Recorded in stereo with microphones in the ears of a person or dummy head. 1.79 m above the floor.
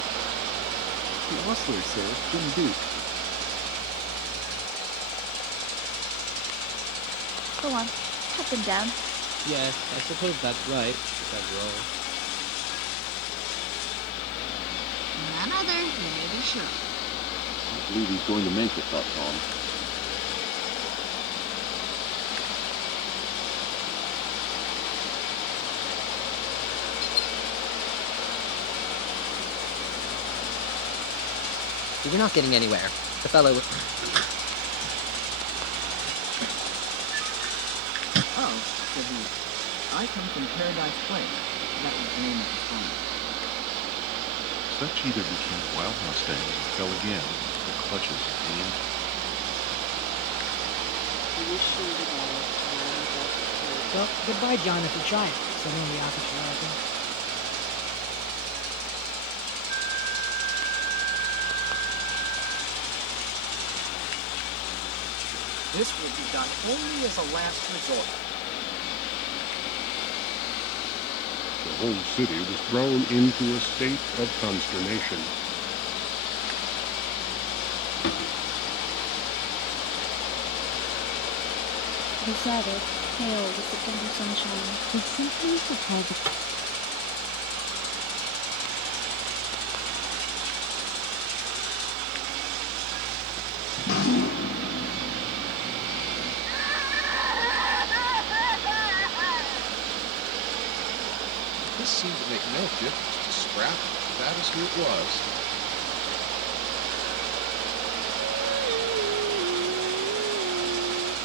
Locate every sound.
1.3 s a man speaking: 60° right (ahead or behind)
7.6 s a woman speaking: 25° right (ahead or behind)
9.4 s a man speaking: 50° right (ahead or behind)
15.2 s a woman speaking: 60° right (ahead or behind)
17.6 s a man speaking: 30° left (ahead or behind)
27.0 s a bell: 45° left (ahead or behind)
32.0 s a man speaking: 75° left (ahead or behind)
33.7 s a dog barking: 75° right (ahead or behind)
38.3 s a man speaking: 70° right (ahead or behind)
44.7 s a man speaking: 15° right (ahead or behind)
51.4 s a woman speaking: 25° left (ahead or behind)
53.9 s a man speaking: 40° left (ahead or behind)
59.7 s a flute: 55° right (ahead or behind)
65.7 s a man speaking: 90° right
71.7 s a man speaking: 15° left (ahead or behind)
78.0 s a drawer: 65° left (ahead or behind)
82.2 s a woman speaking: 25° left (ahead or behind)
84.9 s a woman speaking: 75° left (ahead or behind)
86.2 s a microwave: 25° right (ahead or behind)
93.8 s dripping: 65° left (ahead or behind)
96.5 s crying: 15° right (ahead or behind)
101.6 s a man speaking: 55° right (ahead or behind)
108.2 s singing: 80° right